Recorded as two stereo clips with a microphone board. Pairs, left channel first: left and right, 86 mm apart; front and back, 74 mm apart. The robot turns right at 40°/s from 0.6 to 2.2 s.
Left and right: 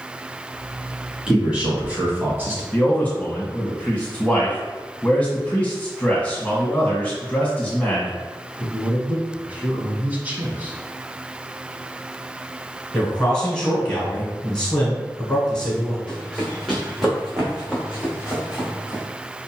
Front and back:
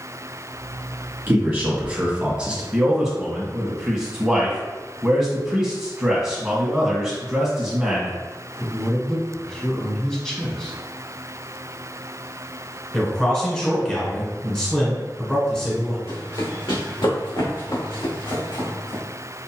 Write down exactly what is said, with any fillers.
Keeper's shoulder fur foxes to the oldest woman, or the priest's wife, wears the priest's dress, while the others, dressed as men, would wipe through on his chest. They were crossing a short gallery when Slim abruptly said, "Look."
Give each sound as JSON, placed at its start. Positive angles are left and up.
{"t": 1.3, "sound": "a man speaking", "azimuth_deg": -160, "distance_m": 1.3}
{"t": 2.7, "sound": "a man speaking", "azimuth_deg": 110, "distance_m": 1.4}
{"t": 8.6, "sound": "a man speaking", "azimuth_deg": -65, "distance_m": 1.1}
{"t": 12.9, "sound": "a man speaking", "azimuth_deg": 40, "distance_m": 1.1}
{"t": 16.1, "sound": "running footsteps", "azimuth_deg": 10, "distance_m": 1.5}